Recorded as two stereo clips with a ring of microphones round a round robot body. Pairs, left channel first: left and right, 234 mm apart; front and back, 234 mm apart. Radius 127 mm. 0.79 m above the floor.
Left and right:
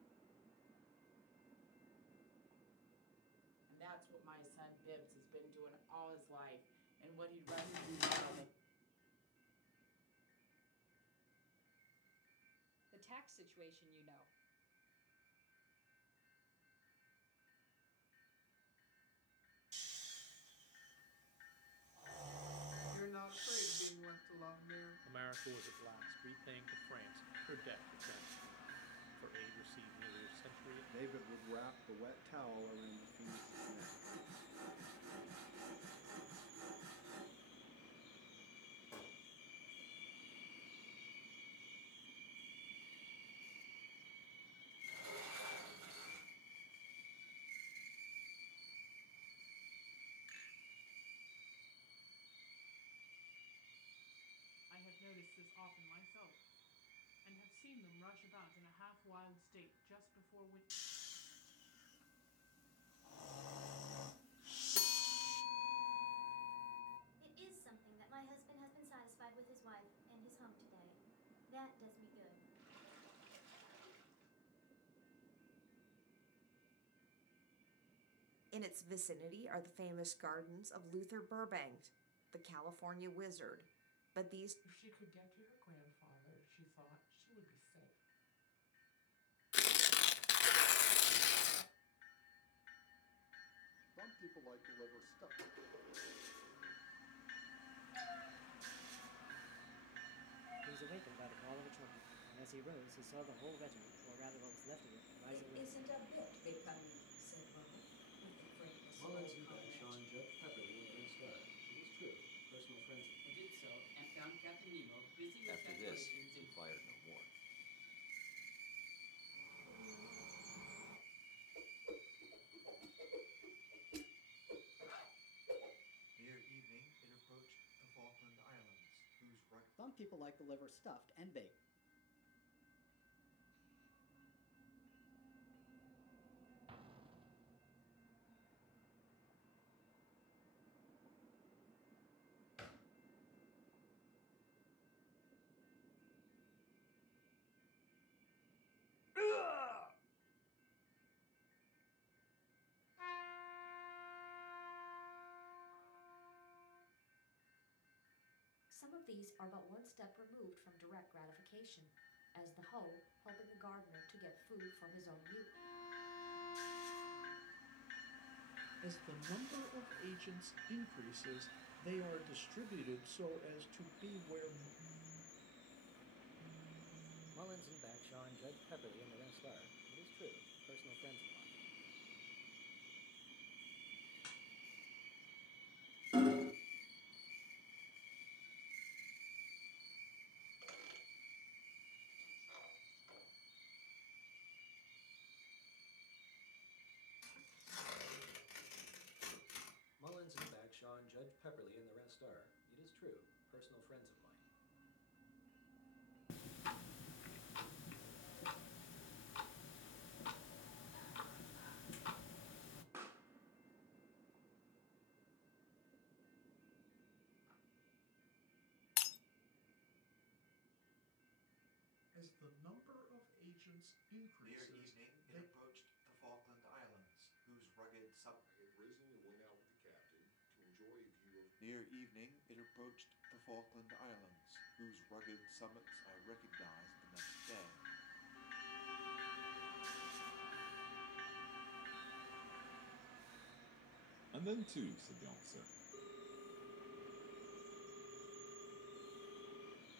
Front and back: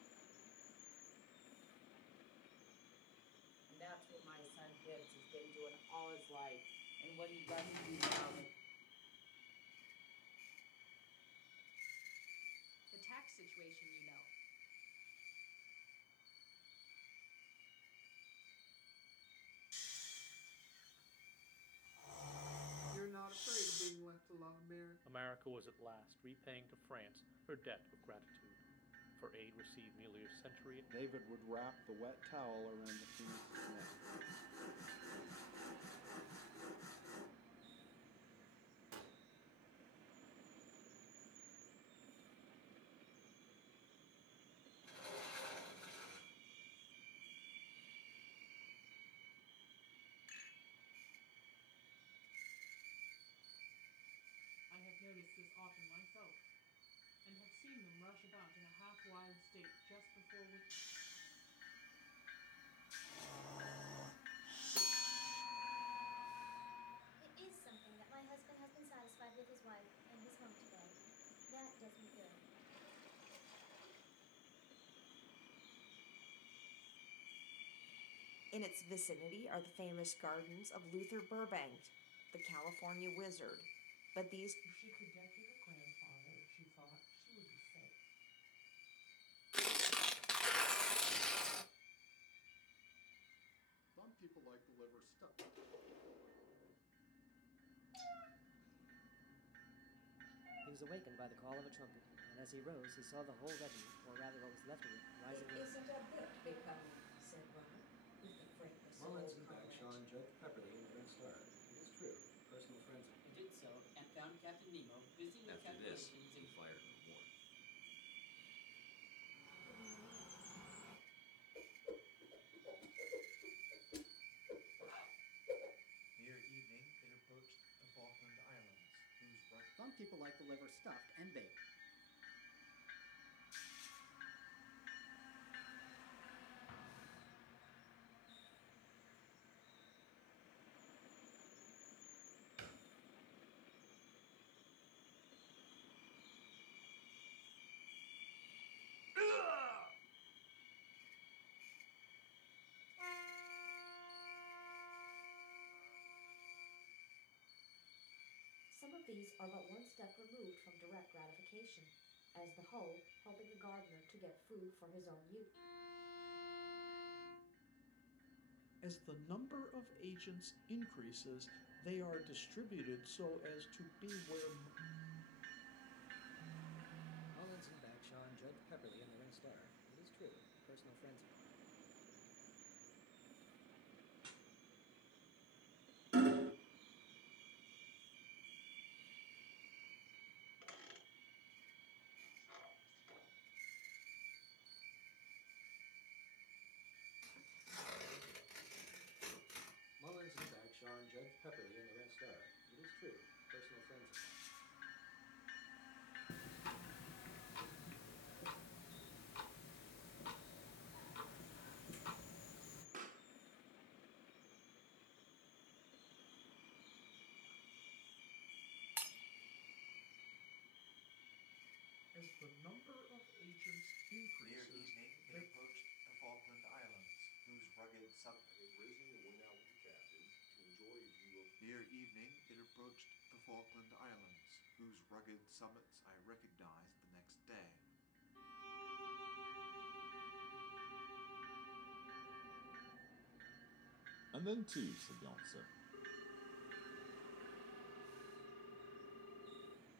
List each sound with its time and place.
3.7 s a woman speaking: 85° right, 4 m; by 8.5 s 35° right, 1.2 m
7.5 s a crack: 55° left, 2 m
12.9 s a woman speaking: 30° right, 1.6 m
19.7 s snoring: 30° right, 2.5 m
22.9 s a woman speaking: 95° left, 1.8 m
25.1 s a man speaking: 100° right, 0.5 m
30.9 s a man speaking: 120° right, 0.6 m
33.2 s sawing: 75° right, 2.5 m
38.9 s a gunshot: 165° left, 0.6 m
44.8 s a sliding door: 85° right, 2.5 m
50.3 s a rattle: 55° right, 4.5 m
54.7 s a woman speaking: 70° left, 1.4 m
60.7 s snoring: 85° left, 1.0 m
64.8 s a bell: 95° left, 0.9 m
67.2 s a woman speaking: 50° right, 4.5 m
72.5 s a splash: 55° right, 4.5 m
78.5 s a woman speaking: 55° right, 0.7 m
84.6 s a woman speaking: 75° left, 3 m
89.5 s tearing paper: 85° left, 0.5 m
94.0 s a man speaking: 15° left, 1.4 m
95.4 s a gunshot: 65° right, 3.5 m
97.9 s a cat meowing: 90° right, 2 m
100.7 s a man speaking: 125° right, 0.6 m
105.3 s a woman speaking: 90° left, 3.5 m
109.0 s a man speaking: 80° right, 3.5 m
113.2 s a man speaking: 60° right, 3.5 m
115.5 s a man speaking: 20° left, 1.1 m
119.3 s a bird: 85° right, 3.5 m
121.5 s a whoosh: 75° right, 4 m
124.8 s a zipper: 60° left, 2.5 m
126.2 s a man speaking: 55° right, 3.5 m
129.8 s a man speaking: 145° left, 0.8 m
136.7 s an explosion: 25° right, 0.7 m
142.6 s a thud: straight behind, 1.0 m
149.2 s a scream: 170° left, 0.8 m
153.0 s a trumpet: 105° left, 3.5 m
158.7 s a woman speaking: 80° left, 1.9 m
165.5 s a violin: 35° left, 1.5 m
168.8 s a man speaking: 50° right, 0.8 m
174.8 s a phone buzzing: 155° right, 0.7 m
177.3 s a man speaking: 10° right, 0.9 m
184.2 s dripping: 110° left, 1.4 m
186.1 s hammering: 155° right, 0.9 m
190.6 s a squeak: 85° right, 4 m
197.2 s tearing paper: 90° left, 3 m
200.0 s a man speaking: 85° left, 2 m
206.3 s ticking: 55° left, 1.1 m
212.9 s a pop: 160° right, 0.8 m
219.0 s breaking glass: 100° left, 0.5 m
222.1 s a man speaking: 85° right, 3.5 m
224.4 s a man speaking: 80° right, 4 m
228.5 s a man speaking: 60° right, 3.5 m
231.6 s a man speaking: 25° left, 1.3 m
238.3 s a violin: 70° left, 1.4 m
244.3 s a man speaking: 120° right, 0.5 m
245.9 s a ringtone: 15° right, 1.4 m